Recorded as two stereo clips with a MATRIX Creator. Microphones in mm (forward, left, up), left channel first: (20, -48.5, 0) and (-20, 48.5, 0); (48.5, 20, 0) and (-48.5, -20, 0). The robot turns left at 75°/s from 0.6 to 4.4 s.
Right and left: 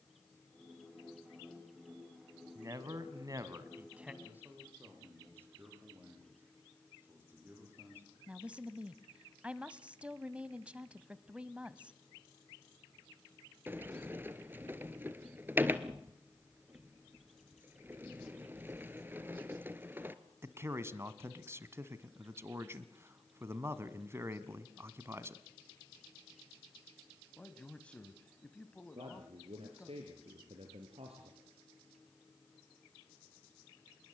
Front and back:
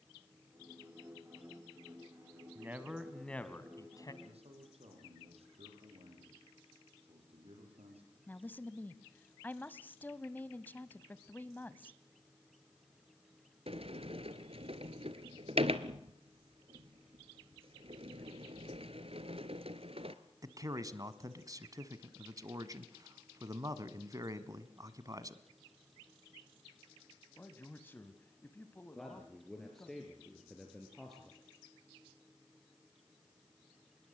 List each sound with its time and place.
2.5 s a man speaking: 155° left, 1.7 m; by 4.1 s 35° left, 1.7 m
4.2 s a man speaking: 165° right, 8.5 m; by 8.2 s 175° right, 8.5 m
8.3 s a woman speaking: 55° left, 1.0 m
13.7 s a sliding door: 175° right, 1.1 m
20.4 s a man speaking: 165° left, 1.4 m
27.4 s a man speaking: 5° right, 1.4 m
28.9 s a man speaking: 110° left, 3 m